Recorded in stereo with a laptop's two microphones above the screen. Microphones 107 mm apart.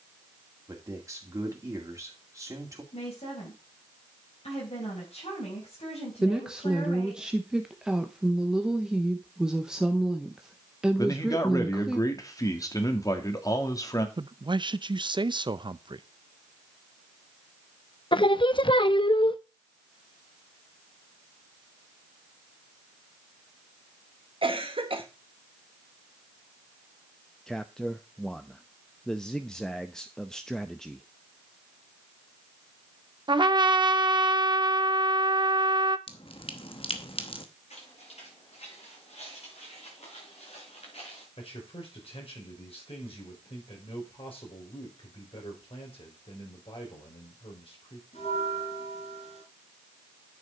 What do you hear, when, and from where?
0.7 s a man speaking: 30° right (ahead or behind), 2.5 m
2.9 s a woman speaking: 85° left, 5.5 m
6.2 s a woman speaking: 5° right (ahead or behind), 0.8 m
11.0 s a man speaking: 35° left (ahead or behind), 2 m
14.2 s a man speaking: 45° right (ahead or behind), 0.5 m
18.1 s singing: 50° left (ahead or behind), 0.6 m
24.4 s a cough: 55° right (ahead or behind), 1.3 m
27.5 s a man speaking: 5° left (ahead or behind), 0.6 m
33.3 s a trumpet: 45° right (ahead or behind), 0.7 m
36.1 s dripping: 60° left (ahead or behind), 1.0 m
37.7 s footsteps: 80° left, 6.5 m; by 41.3 s 75° left (ahead or behind), 4.5 m
41.4 s a man speaking: 60° left (ahead or behind), 5 m
48.1 s a bell: 80° left, 3.5 m